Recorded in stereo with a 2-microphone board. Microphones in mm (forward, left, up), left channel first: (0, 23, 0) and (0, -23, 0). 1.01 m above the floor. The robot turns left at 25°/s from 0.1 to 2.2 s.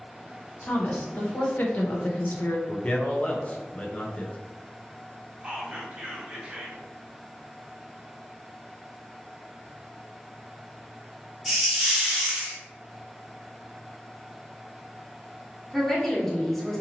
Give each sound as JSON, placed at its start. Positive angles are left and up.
{"t": 0.6, "sound": "a woman speaking", "azimuth_deg": 130, "distance_m": 0.7}
{"t": 2.7, "sound": "a man speaking", "side_deg": 30, "distance_m": 0.5}
{"t": 5.4, "sound": "whispering", "side_deg": -30, "distance_m": 0.8}
{"t": 11.4, "sound": "a hiss", "side_deg": -5, "distance_m": 0.9}
{"t": 15.7, "sound": "a woman speaking", "side_deg": 5, "distance_m": 1.0}